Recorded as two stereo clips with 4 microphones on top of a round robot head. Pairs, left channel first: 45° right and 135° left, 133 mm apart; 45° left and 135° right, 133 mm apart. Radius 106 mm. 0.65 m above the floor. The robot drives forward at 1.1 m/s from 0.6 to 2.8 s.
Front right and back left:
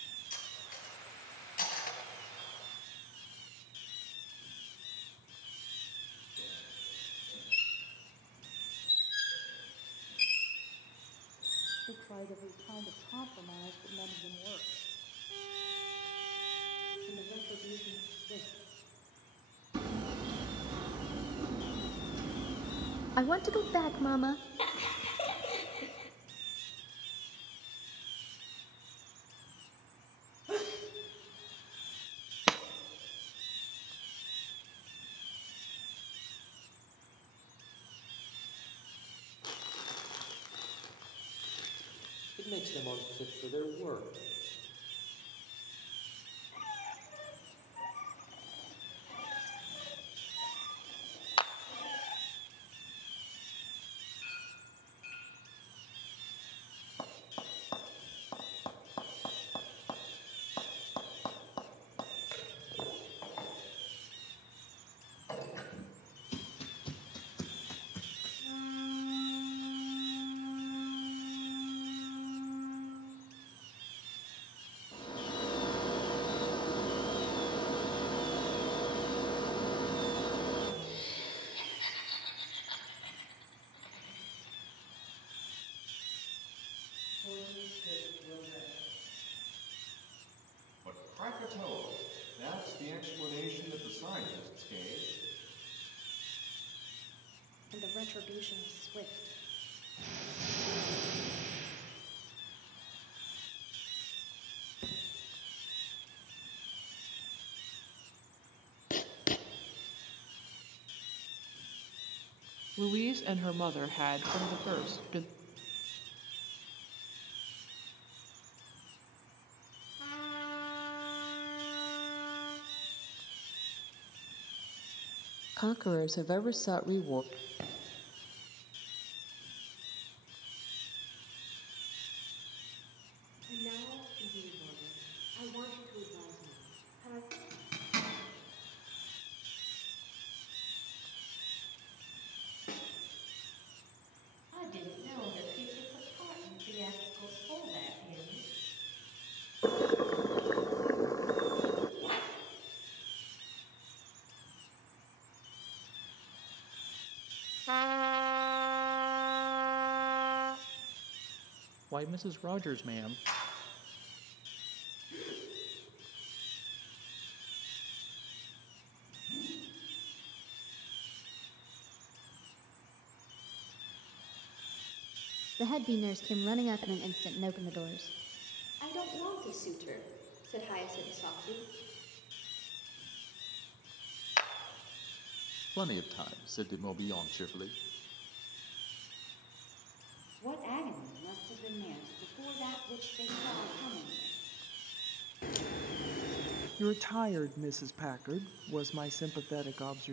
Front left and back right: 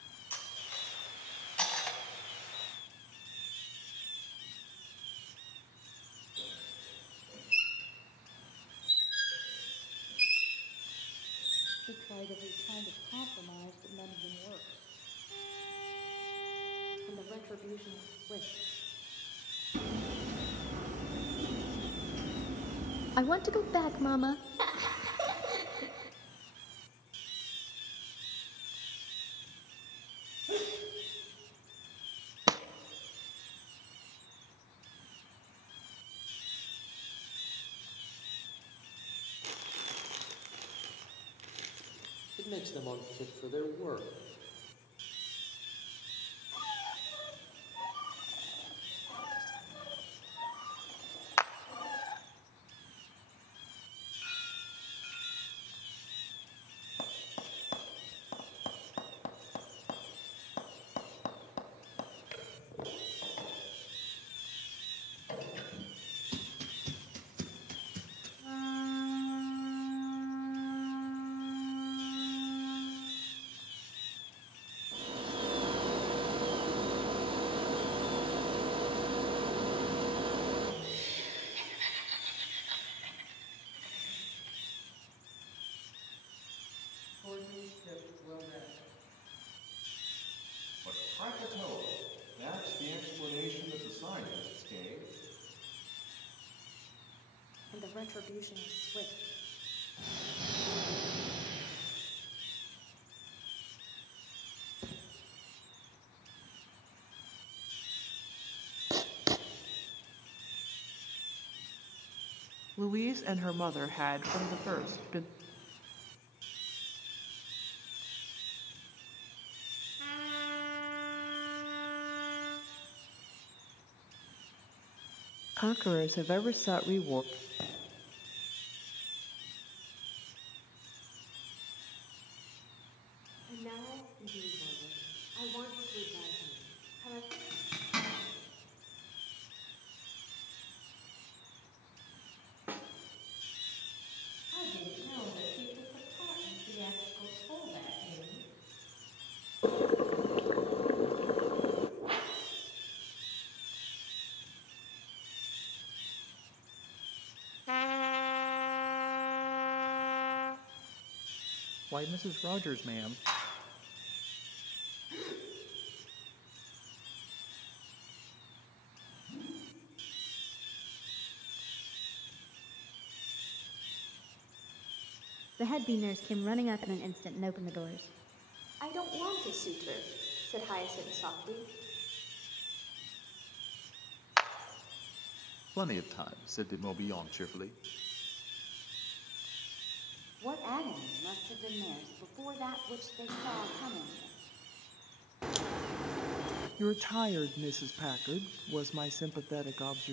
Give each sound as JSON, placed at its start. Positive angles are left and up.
{"t": 0.3, "sound": "cutlery clinking", "azimuth_deg": -30, "distance_m": 5.0}
{"t": 6.4, "sound": "a squeak", "azimuth_deg": -55, "distance_m": 3.5}
{"t": 11.9, "sound": "a woman speaking", "azimuth_deg": 10, "distance_m": 1.3}
{"t": 15.3, "sound": "a violin", "azimuth_deg": 95, "distance_m": 0.7}
{"t": 17.1, "sound": "a woman speaking", "azimuth_deg": -35, "distance_m": 2.0}
{"t": 19.7, "sound": "hammering", "azimuth_deg": -170, "distance_m": 4.5}
{"t": 23.2, "sound": "a woman speaking", "azimuth_deg": 5, "distance_m": 0.7}
{"t": 24.6, "sound": "laughter", "azimuth_deg": -80, "distance_m": 0.9}
{"t": 30.5, "sound": "a sneeze", "azimuth_deg": -140, "distance_m": 2.0}
{"t": 32.5, "sound": "a pop", "azimuth_deg": -140, "distance_m": 0.8}
{"t": 39.4, "sound": "crumpling", "azimuth_deg": -100, "distance_m": 2.0}
{"t": 42.4, "sound": "a man speaking", "azimuth_deg": 0, "distance_m": 2.0}
{"t": 46.5, "sound": "a squeak", "azimuth_deg": -10, "distance_m": 0.6}
{"t": 51.4, "sound": "a clap", "azimuth_deg": -20, "distance_m": 0.9}
{"t": 54.2, "sound": "a clink", "azimuth_deg": -45, "distance_m": 9.0}
{"t": 57.0, "sound": "tapping", "azimuth_deg": 10, "distance_m": 1.1}
{"t": 62.3, "sound": "a toilet flushing", "azimuth_deg": 25, "distance_m": 3.0}
{"t": 65.7, "sound": "footsteps", "azimuth_deg": -70, "distance_m": 1.6}
{"t": 68.4, "sound": "a flute", "azimuth_deg": -25, "distance_m": 5.5}
{"t": 74.9, "sound": "a rattle", "azimuth_deg": -95, "distance_m": 2.0}
{"t": 80.8, "sound": "laughter", "azimuth_deg": -100, "distance_m": 4.5}
{"t": 87.2, "sound": "a woman speaking", "azimuth_deg": -25, "distance_m": 5.5}
{"t": 90.8, "sound": "a man speaking", "azimuth_deg": 175, "distance_m": 5.5}
{"t": 97.7, "sound": "a woman speaking", "azimuth_deg": 115, "distance_m": 2.0}
{"t": 100.0, "sound": "an explosion", "azimuth_deg": 170, "distance_m": 3.0}
{"t": 104.8, "sound": "a thud", "azimuth_deg": 165, "distance_m": 2.0}
{"t": 108.9, "sound": "writing", "azimuth_deg": -70, "distance_m": 0.7}
{"t": 112.8, "sound": "a woman speaking", "azimuth_deg": 160, "distance_m": 0.9}
{"t": 114.2, "sound": "a drawer", "azimuth_deg": -170, "distance_m": 4.5}
{"t": 120.0, "sound": "a trumpet", "azimuth_deg": -105, "distance_m": 1.8}
{"t": 125.6, "sound": "a woman speaking", "azimuth_deg": -20, "distance_m": 0.6}
{"t": 127.3, "sound": "a crack", "azimuth_deg": 105, "distance_m": 3.5}
{"t": 133.5, "sound": "a woman speaking", "azimuth_deg": 125, "distance_m": 2.5}
{"t": 137.3, "sound": "a zipper", "azimuth_deg": 140, "distance_m": 5.5}
{"t": 142.7, "sound": "a snare drum", "azimuth_deg": -60, "distance_m": 1.9}
{"t": 144.5, "sound": "a woman speaking", "azimuth_deg": 100, "distance_m": 5.5}
{"t": 149.6, "sound": "boiling", "azimuth_deg": 15, "distance_m": 0.8}
{"t": 152.0, "sound": "a whoosh", "azimuth_deg": -90, "distance_m": 2.5}
{"t": 157.7, "sound": "a trumpet", "azimuth_deg": 80, "distance_m": 0.5}
{"t": 161.9, "sound": "a man speaking", "azimuth_deg": 175, "distance_m": 0.6}
{"t": 163.3, "sound": "a clap", "azimuth_deg": -70, "distance_m": 6.0}
{"t": 165.1, "sound": "a gasp", "azimuth_deg": -50, "distance_m": 4.5}
{"t": 169.3, "sound": "a whoosh", "azimuth_deg": 5, "distance_m": 5.5}
{"t": 175.6, "sound": "a woman speaking", "azimuth_deg": 165, "distance_m": 0.7}
{"t": 178.8, "sound": "a woman speaking", "azimuth_deg": -65, "distance_m": 3.0}
{"t": 184.4, "sound": "a clap", "azimuth_deg": -45, "distance_m": 1.2}
{"t": 185.8, "sound": "a man speaking", "azimuth_deg": -10, "distance_m": 0.8}
{"t": 190.4, "sound": "a woman speaking", "azimuth_deg": -70, "distance_m": 2.5}
{"t": 193.3, "sound": "a cupboard door", "azimuth_deg": 125, "distance_m": 6.0}
{"t": 195.4, "sound": "a crack", "azimuth_deg": -50, "distance_m": 1.0}
{"t": 196.8, "sound": "a woman speaking", "azimuth_deg": 180, "distance_m": 0.6}